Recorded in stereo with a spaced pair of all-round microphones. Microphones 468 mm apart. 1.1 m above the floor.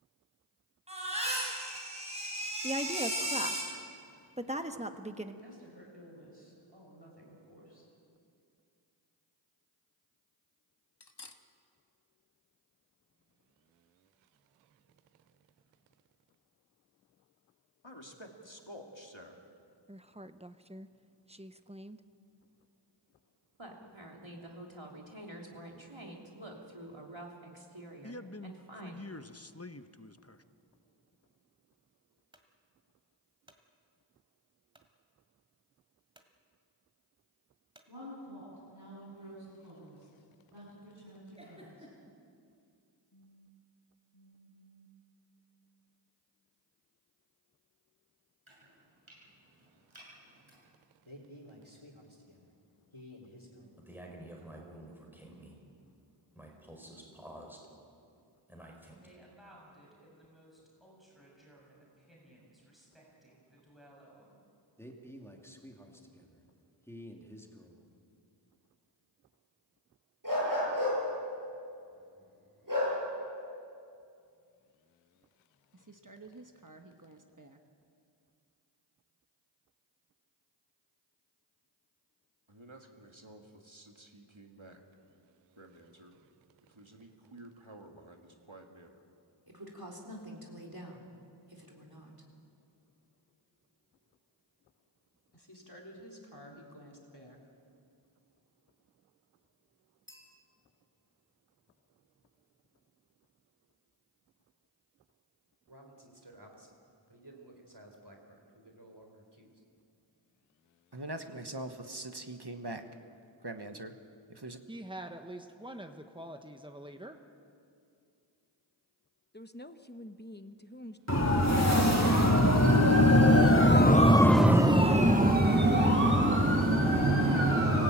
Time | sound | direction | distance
0.9 | a baby crying | 15° right (ahead or behind) | 5.5 m
2.6 | a woman speaking | 15° right (ahead or behind) | 1.3 m
5.4 | a woman speaking | 60° right (ahead or behind) | 7 m
11.0 | cutlery clinking | 55° left (ahead or behind) | 1.1 m
17.8 | a man speaking | 70° left (ahead or behind) | 2.5 m
19.9 | a woman speaking | 15° right (ahead or behind) | 0.7 m
23.6 | a woman speaking | 75° right (ahead or behind) | 3 m
28.0 | a man speaking | 30° left (ahead or behind) | 0.8 m
32.3 | a clunk | 10° right (ahead or behind) | 1.9 m
37.9 | a woman speaking | 60° right (ahead or behind) | 9.5 m
41.4 | a giggle | 10° right (ahead or behind) | 5 m
43.1 | a phone buzzing | 70° left (ahead or behind) | 3 m
48.5 | chopping | 85° right | 7 m
51.0 | a man speaking | 80° left | 3.5 m
53.8 | a man speaking | 5° right (ahead or behind) | 4.5 m
59.0 | a woman speaking | centre (ahead or behind) | 7 m
64.8 | a man speaking | 5° left (ahead or behind) | 2.5 m
70.2 | a dog barking | 40° right (ahead or behind) | 9.5 m
75.7 | a woman speaking | 40° right (ahead or behind) | 1.2 m
82.5 | a man speaking | 75° right (ahead or behind) | 2 m
89.5 | a woman speaking | 50° right (ahead or behind) | 3.5 m
95.3 | a woman speaking | 55° left (ahead or behind) | 4 m
100.1 | a bell | 25° right (ahead or behind) | 6.5 m
105.7 | a man speaking | 55° right (ahead or behind) | 3.5 m
110.9 | a man speaking | 55° right (ahead or behind) | 1.4 m
114.7 | a woman speaking | 10° right (ahead or behind) | 1.0 m
119.3 | a woman speaking | 20° left (ahead or behind) | 0.9 m
121.1 | a siren | 35° left (ahead or behind) | 3.5 m